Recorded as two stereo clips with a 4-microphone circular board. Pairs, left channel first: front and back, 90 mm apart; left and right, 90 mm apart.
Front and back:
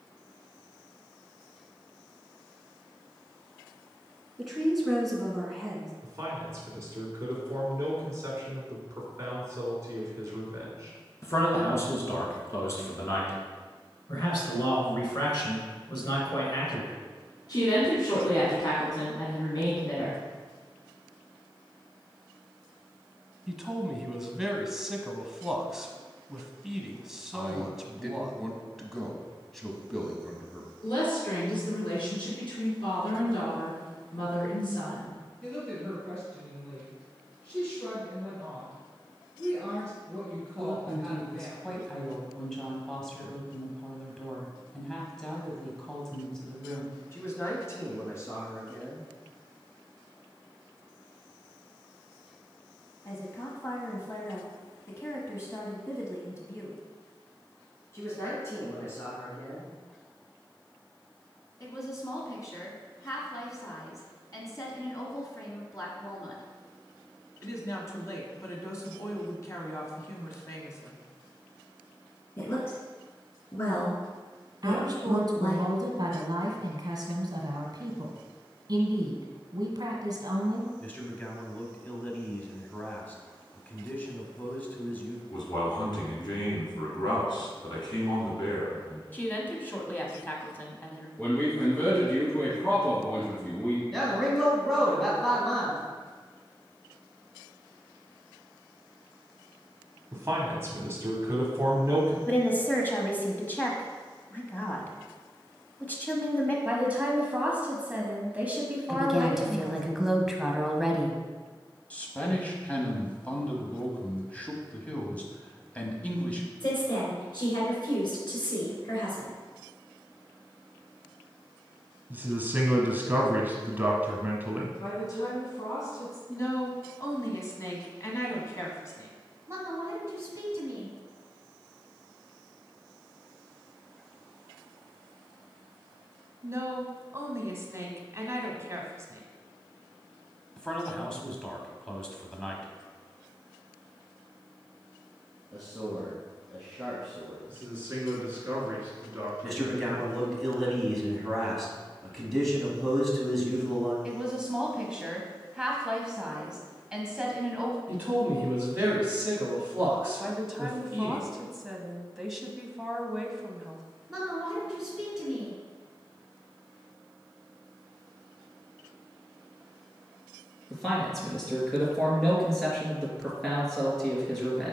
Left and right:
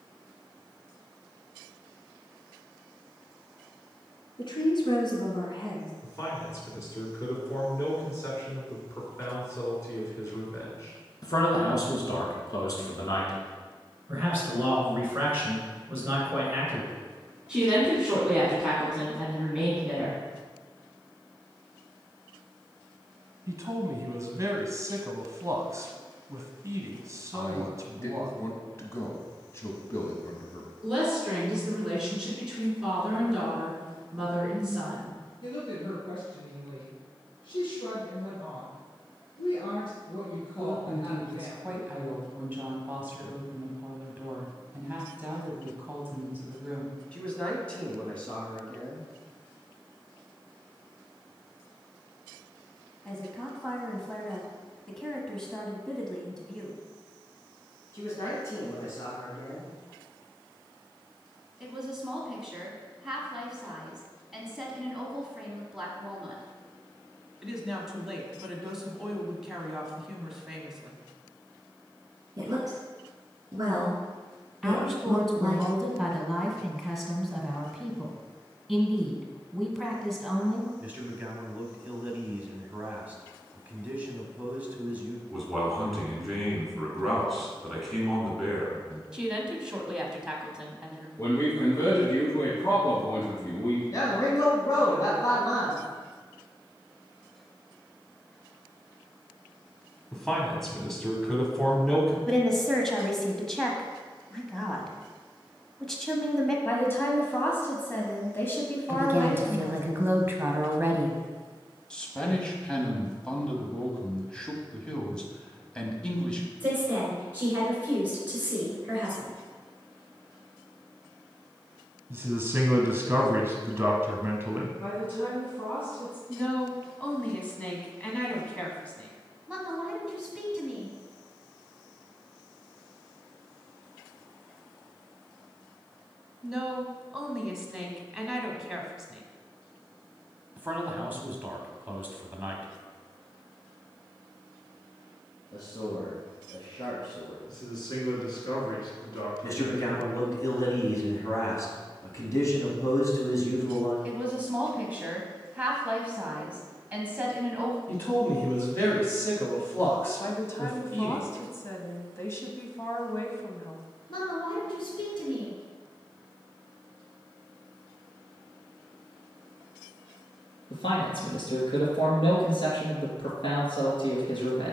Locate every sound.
4.4 s a woman speaking: 90° left, 2 m
6.0 s a man speaking: 135° left, 2.5 m
11.2 s a man speaking: 50° left, 2 m
14.1 s a man speaking: 30° right, 2.5 m
17.5 s a woman speaking: 10° right, 1.8 m
23.5 s a man speaking: 100° right, 1.2 m
27.3 s a man speaking: 85° left, 1.2 m
30.8 s a woman speaking: 10° right, 3 m
35.4 s a woman speaking: 80° left, 2.5 m
40.6 s a woman speaking: 75° right, 1.6 m
47.1 s a man speaking: 25° left, 1.7 m
53.0 s a woman speaking: 10° left, 1.1 m
57.9 s a man speaking: 45° left, 2.5 m
61.6 s a woman speaking: 10° right, 1.5 m
67.4 s a woman speaking: 10° right, 1.4 m
72.4 s a woman speaking: 50° right, 2 m
74.6 s a woman speaking: 175° left, 1.6 m
80.8 s a man speaking: 45° right, 1.2 m
85.3 s a man speaking: straight ahead, 2.5 m
89.1 s a woman speaking: 25° right, 1.1 m
91.2 s a man speaking: 60° left, 1.7 m
93.9 s a man speaking: 85° left, 1.6 m
100.1 s a man speaking: 175° left, 1.1 m
102.3 s a woman speaking: 10° left, 1.0 m
106.7 s a woman speaking: 125° left, 1.1 m
108.9 s a woman speaking: 100° right, 1.0 m
111.9 s a man speaking: 30° left, 1.1 m
116.6 s a woman speaking: 25° right, 3 m
122.1 s a man speaking: 130° right, 1.3 m
124.8 s a woman speaking: 30° left, 2 m
126.3 s a woman speaking: 25° left, 1.6 m
129.5 s a woman speaking: 165° right, 1.6 m
136.4 s a woman speaking: 170° right, 1.2 m
140.6 s a man speaking: 65° right, 1.0 m
145.5 s a man speaking: 90° left, 1.5 m
147.5 s a man speaking: 115° left, 2.5 m
149.4 s a man speaking: 85° left, 1.9 m
154.0 s a woman speaking: 115° right, 1.4 m
157.9 s a man speaking: 130° left, 1.5 m
160.2 s a woman speaking: 100° left, 1.1 m
164.1 s a woman speaking: 95° left, 3 m
170.7 s a man speaking: 85° left, 3 m